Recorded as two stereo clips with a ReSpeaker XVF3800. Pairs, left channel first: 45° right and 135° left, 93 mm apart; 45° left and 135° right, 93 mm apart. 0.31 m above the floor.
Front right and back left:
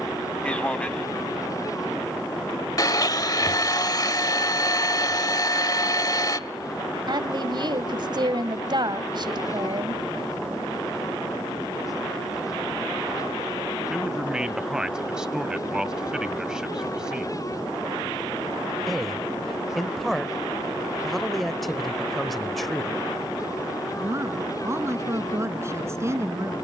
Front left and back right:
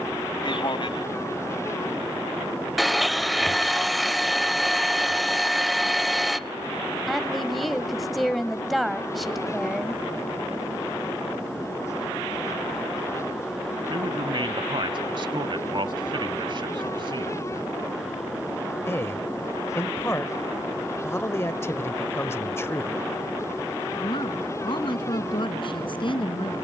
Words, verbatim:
He's wounded. Only you could steer in the dark, she declared. Two would remain behind to escort it while fitting their ship to the field. A. In part, bodily activity becomes an intruder. Mom, all my twelve daughters should stand in row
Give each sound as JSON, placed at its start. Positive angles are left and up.
{"t": 0.4, "sound": "a man speaking", "azimuth_deg": 30, "distance_m": 2.5}
{"t": 2.8, "sound": "a blender", "azimuth_deg": -45, "distance_m": 0.8}
{"t": 7.1, "sound": "a woman speaking", "azimuth_deg": 135, "distance_m": 2.0}
{"t": 13.9, "sound": "a man speaking", "azimuth_deg": -145, "distance_m": 1.4}
{"t": 18.9, "sound": "a man speaking", "azimuth_deg": 40, "distance_m": 1.0}
{"t": 24.0, "sound": "a woman speaking", "azimuth_deg": 75, "distance_m": 3.0}